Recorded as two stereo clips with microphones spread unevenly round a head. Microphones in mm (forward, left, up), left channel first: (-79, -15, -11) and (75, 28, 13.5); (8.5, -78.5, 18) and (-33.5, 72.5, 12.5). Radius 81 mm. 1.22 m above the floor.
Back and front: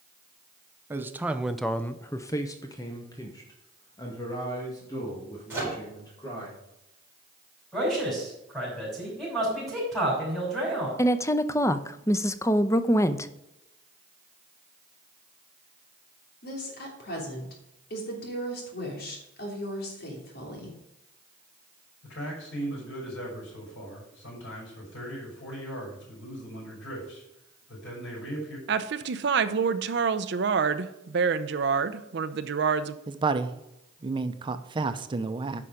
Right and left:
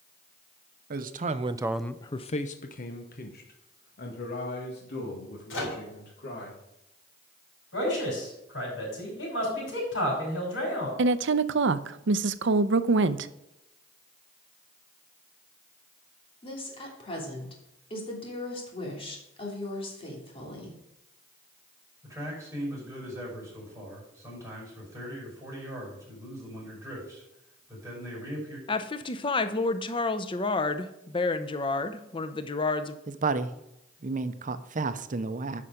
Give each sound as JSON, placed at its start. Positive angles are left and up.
{"t": 0.9, "sound": "a man speaking", "azimuth_deg": 95, "distance_m": 0.8}
{"t": 5.5, "sound": "a microwave", "azimuth_deg": -60, "distance_m": 4.5}
{"t": 7.7, "sound": "a man speaking", "azimuth_deg": -70, "distance_m": 6.0}
{"t": 11.0, "sound": "a woman speaking", "azimuth_deg": 120, "distance_m": 0.6}
{"t": 16.4, "sound": "a woman speaking", "azimuth_deg": -130, "distance_m": 3.0}
{"t": 22.0, "sound": "a man speaking", "azimuth_deg": 180, "distance_m": 6.0}
{"t": 28.7, "sound": "a woman speaking", "azimuth_deg": -10, "distance_m": 0.7}
{"t": 33.1, "sound": "a woman speaking", "azimuth_deg": 80, "distance_m": 0.7}